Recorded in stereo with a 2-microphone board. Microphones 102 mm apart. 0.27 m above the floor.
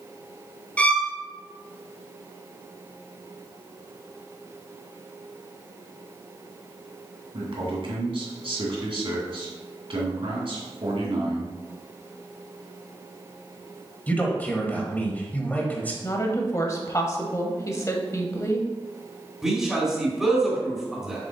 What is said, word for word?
Republicans, sixty-six, Democrats, forty-nine. You don't care about me. You might consider... Not a divorce possible, he said feebly. We shall see further proof of that.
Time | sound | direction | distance
0.8 | a violin | 15° left (ahead or behind) | 0.6 m
7.3 | a man speaking | 60° right (ahead or behind) | 2.5 m
14.1 | a man speaking | 15° left (ahead or behind) | 1.3 m
16.0 | a woman speaking | 30° left (ahead or behind) | 1.0 m
19.4 | a man speaking | 5° right (ahead or behind) | 2.5 m